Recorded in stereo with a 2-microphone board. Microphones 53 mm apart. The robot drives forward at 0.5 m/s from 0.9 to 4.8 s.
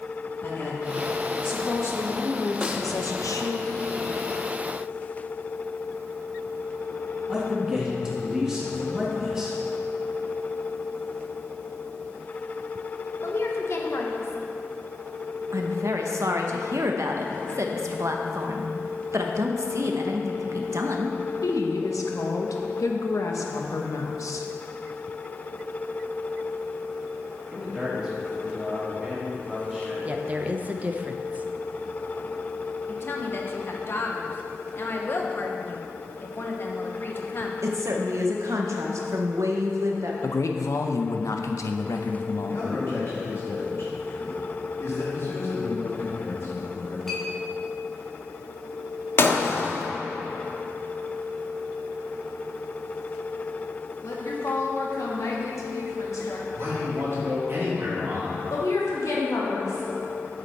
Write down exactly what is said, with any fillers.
Madame, se pensons-nous que ça succeed? I've been getting to believe something like this. But we are forgetting our lesson. I'm very sorry to hear about it, said Mister Blackthorn. But I don't see that anything can be done. He is called the Grasshopper Mouse. Yet there is a difference. You tell me that you have daughters. Now I will pardon you, if one of them will agree to come. It certainly is a contrast from the way you've lived up. A great volume would not contain the record of them all. Another objection is that is that this is a Let your follower come right into me for instruction. Why do you want to go anywhere, Mom? But we are forgetting our lesson.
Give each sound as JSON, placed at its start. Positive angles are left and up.
{"t": 0.4, "sound": "a woman speaking", "side_deg": 35, "distance_m": 1.5}
{"t": 2.6, "sound": "a snare drum", "side_deg": -20, "distance_m": 0.6}
{"t": 7.3, "sound": "a man speaking", "side_deg": -10, "distance_m": 1.9}
{"t": 13.2, "sound": "a woman speaking", "side_deg": 55, "distance_m": 1.0}
{"t": 15.5, "sound": "a woman speaking", "side_deg": -65, "distance_m": 0.9}
{"t": 21.4, "sound": "a woman speaking", "side_deg": 80, "distance_m": 0.9}
{"t": 27.5, "sound": "a man speaking", "side_deg": -10, "distance_m": 2.5}
{"t": 30.1, "sound": "a woman speaking", "side_deg": -25, "distance_m": 0.6}
{"t": 32.9, "sound": "a woman speaking", "side_deg": 40, "distance_m": 0.9}
{"t": 37.6, "sound": "a woman speaking", "side_deg": -65, "distance_m": 0.7}
{"t": 40.2, "sound": "a man speaking", "side_deg": 70, "distance_m": 0.7}
{"t": 42.5, "sound": "a man speaking", "side_deg": 55, "distance_m": 2.5}
{"t": 47.1, "sound": "a clink", "side_deg": 5, "distance_m": 1.9}
{"t": 49.2, "sound": "breaking glass", "side_deg": 50, "distance_m": 1.1}
{"t": 54.0, "sound": "a woman speaking", "side_deg": 75, "distance_m": 1.6}
{"t": 56.5, "sound": "a man speaking", "side_deg": -50, "distance_m": 2.5}
{"t": 58.5, "sound": "a woman speaking", "side_deg": 70, "distance_m": 2.0}